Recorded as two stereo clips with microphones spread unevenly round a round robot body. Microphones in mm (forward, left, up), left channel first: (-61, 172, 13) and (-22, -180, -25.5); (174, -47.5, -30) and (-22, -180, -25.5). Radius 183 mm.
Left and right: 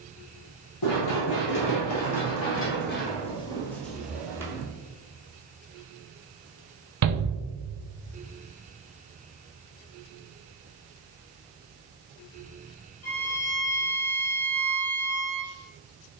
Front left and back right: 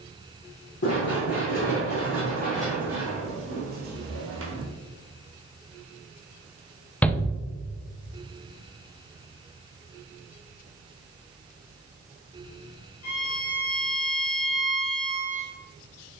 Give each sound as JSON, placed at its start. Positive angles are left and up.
{"t": 0.8, "sound": "running footsteps", "azimuth_deg": 75, "distance_m": 1.9}
{"t": 7.0, "sound": "a shout", "azimuth_deg": -50, "distance_m": 0.7}
{"t": 13.0, "sound": "a violin", "azimuth_deg": 55, "distance_m": 1.2}